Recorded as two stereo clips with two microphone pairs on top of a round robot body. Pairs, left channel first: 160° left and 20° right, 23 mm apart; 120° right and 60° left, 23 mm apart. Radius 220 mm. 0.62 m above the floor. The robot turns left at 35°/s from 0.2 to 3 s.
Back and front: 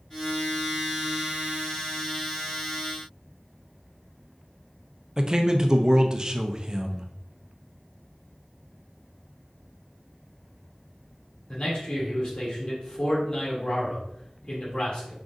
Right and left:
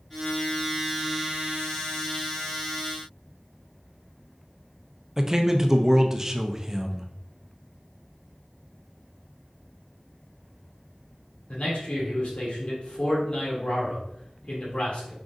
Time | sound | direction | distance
5.2 | a man speaking | 10° left | 0.8 m
11.5 | a man speaking | 150° right | 2.5 m